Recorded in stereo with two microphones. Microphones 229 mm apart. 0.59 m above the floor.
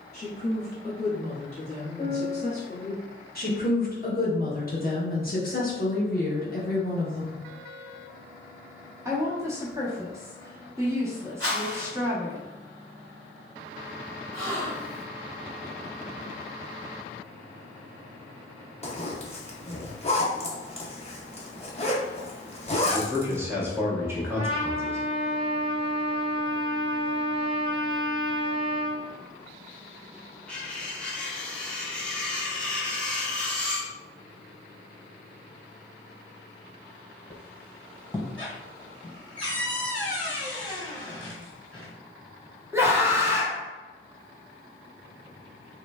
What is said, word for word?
She proved a good mother to them and successfully She proved a good mother to them and successfully reared every one of them. I want the superfluous, the useless, the extravagant. The purchase has far-reaching consequences.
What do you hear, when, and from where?
0.1 s a woman speaking: 30° left (ahead or behind), 1.3 m
2.0 s a piano: 20° left (ahead or behind), 0.9 m
3.4 s a woman speaking: 40° left (ahead or behind), 0.7 m
9.1 s a woman speaking: 10° right (ahead or behind), 0.7 m
11.4 s a whoosh: 75° right (ahead or behind), 0.8 m
14.3 s a gasp: 20° left (ahead or behind), 1.2 m
18.8 s a zipper: 30° left (ahead or behind), 0.5 m
22.8 s a man speaking: 10° right (ahead or behind), 0.7 m
24.4 s a trumpet: 70° right (ahead or behind), 0.8 m
30.5 s cutlery clinking: 5° left (ahead or behind), 0.6 m
37.3 s a squeak: 5° left (ahead or behind), 1.1 m
42.7 s a scream: 10° right (ahead or behind), 0.7 m